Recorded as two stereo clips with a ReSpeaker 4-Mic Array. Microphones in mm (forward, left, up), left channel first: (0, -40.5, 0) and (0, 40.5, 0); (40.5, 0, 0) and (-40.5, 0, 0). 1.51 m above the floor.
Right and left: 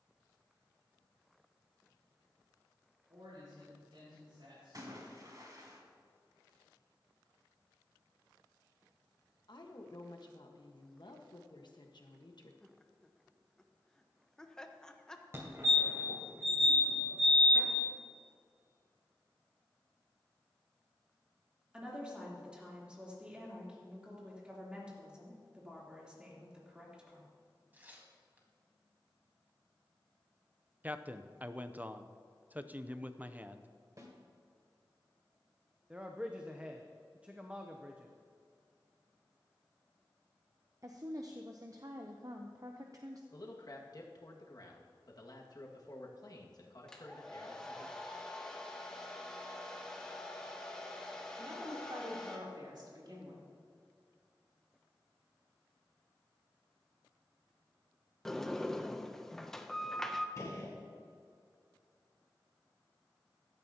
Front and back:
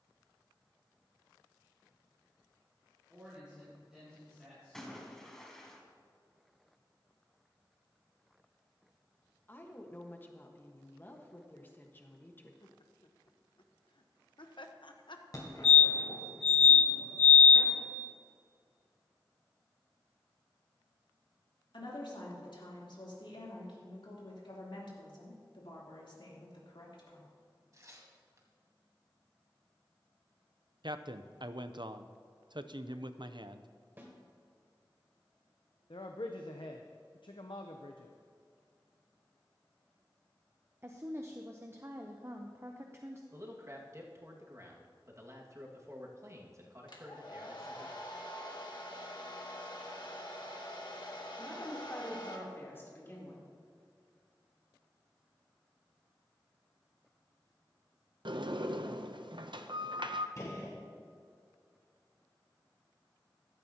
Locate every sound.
3.1 s a man speaking: 105° left, 4.5 m; by 5.2 s 95° left, 7 m
4.7 s a splash: 85° left, 1.9 m
9.5 s a woman speaking: 65° right, 1.3 m
12.6 s laughter: 10° right, 1.1 m
15.3 s a fire alarm: 35° left, 2 m
21.7 s a woman speaking: 10° left, 3.5 m
27.7 s tearing paper: 150° left, 2.0 m
30.8 s a man speaking: 160° left, 0.6 m
34.0 s a snare drum: 125° left, 1.9 m
35.9 s a man speaking: 15° left, 0.7 m
40.8 s a woman speaking: 125° left, 0.7 m
43.3 s a man speaking: 125° right, 1.9 m
46.9 s a hair dryer: 10° right, 1.5 m
51.4 s a woman speaking: 60° left, 3.5 m
58.2 s a sliding door: 175° right, 0.6 m
60.4 s a gunshot: 45° right, 2 m